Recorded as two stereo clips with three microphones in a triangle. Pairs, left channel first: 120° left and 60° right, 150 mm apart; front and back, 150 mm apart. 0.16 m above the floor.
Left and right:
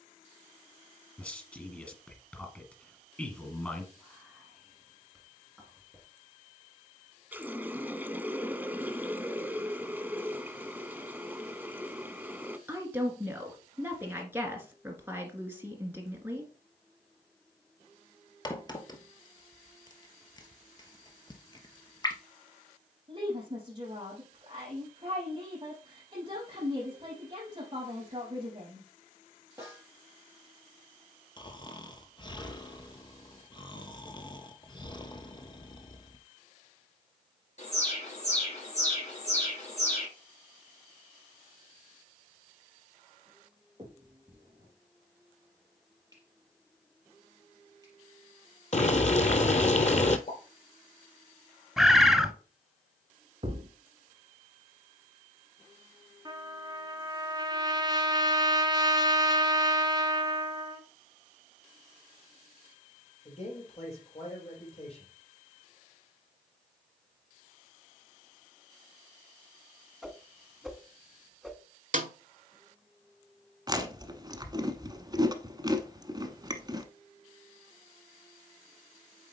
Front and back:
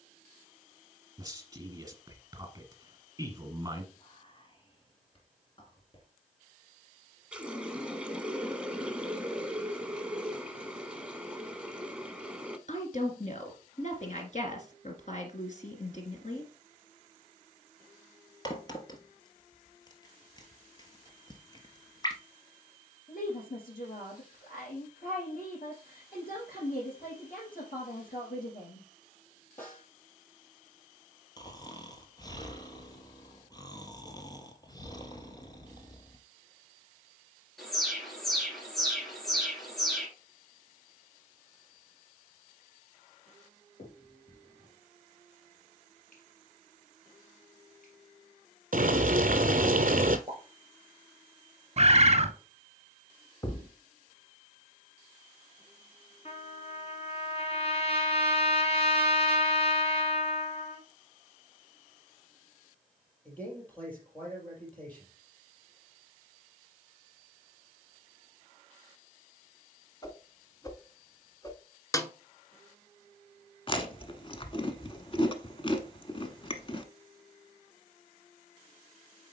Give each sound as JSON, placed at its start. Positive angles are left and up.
{"t": 1.2, "sound": "a man speaking", "azimuth_deg": -175, "distance_m": 1.5}
{"t": 3.9, "sound": "whispering", "azimuth_deg": 30, "distance_m": 2.0}
{"t": 7.3, "sound": "a running tap", "azimuth_deg": -110, "distance_m": 0.7}
{"t": 12.7, "sound": "a woman speaking", "azimuth_deg": 15, "distance_m": 2.0}
{"t": 18.4, "sound": "a crack", "azimuth_deg": 60, "distance_m": 1.2}
{"t": 23.1, "sound": "a woman speaking", "azimuth_deg": -5, "distance_m": 4.0}
{"t": 29.6, "sound": "a snare drum", "azimuth_deg": 10, "distance_m": 3.5}
{"t": 31.4, "sound": "snoring", "azimuth_deg": 60, "distance_m": 0.8}
{"t": 37.6, "sound": "an alarm", "azimuth_deg": 90, "distance_m": 2.5}
{"t": 43.8, "sound": "a finger snap", "azimuth_deg": 5, "distance_m": 3.5}
{"t": 48.7, "sound": "boiling", "azimuth_deg": 155, "distance_m": 0.7}
{"t": 50.3, "sound": "a pop", "azimuth_deg": 125, "distance_m": 3.0}
{"t": 51.8, "sound": "a bird", "azimuth_deg": -150, "distance_m": 0.7}
{"t": 53.4, "sound": "a thud", "azimuth_deg": -50, "distance_m": 0.9}
{"t": 56.2, "sound": "a trumpet", "azimuth_deg": -10, "distance_m": 1.5}
{"t": 63.2, "sound": "a man speaking", "azimuth_deg": 80, "distance_m": 4.0}
{"t": 70.0, "sound": "a whoosh", "azimuth_deg": 30, "distance_m": 1.0}
{"t": 71.9, "sound": "a snare drum", "azimuth_deg": -65, "distance_m": 0.7}
{"t": 73.7, "sound": "chewing", "azimuth_deg": -20, "distance_m": 0.8}